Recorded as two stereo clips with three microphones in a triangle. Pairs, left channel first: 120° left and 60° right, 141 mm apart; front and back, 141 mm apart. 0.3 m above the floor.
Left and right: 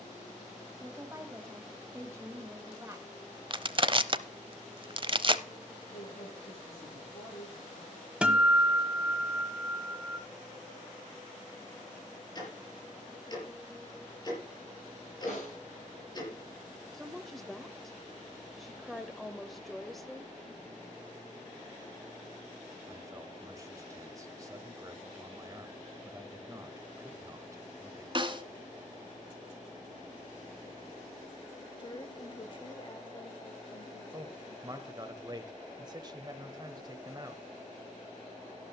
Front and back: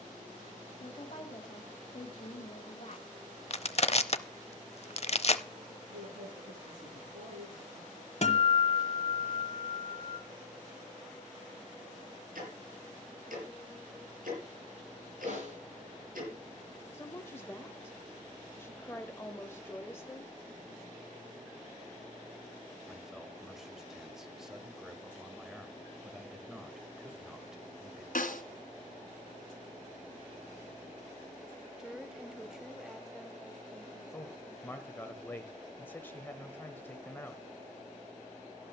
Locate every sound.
0.8 s a woman speaking: 5° left, 1.6 m
3.5 s crushing: 20° right, 0.7 m
5.9 s a woman speaking: 160° left, 8.5 m
8.2 s a guitar: 20° left, 1.0 m
12.3 s ticking: straight behind, 7.5 m
15.3 s a snare drum: 150° left, 8.5 m
16.9 s a woman speaking: 35° left, 1.1 m
22.9 s a man speaking: 95° right, 1.3 m
28.1 s a snare drum: 10° right, 1.4 m
31.8 s a woman speaking: 95° left, 1.6 m
34.1 s a man speaking: 60° right, 1.0 m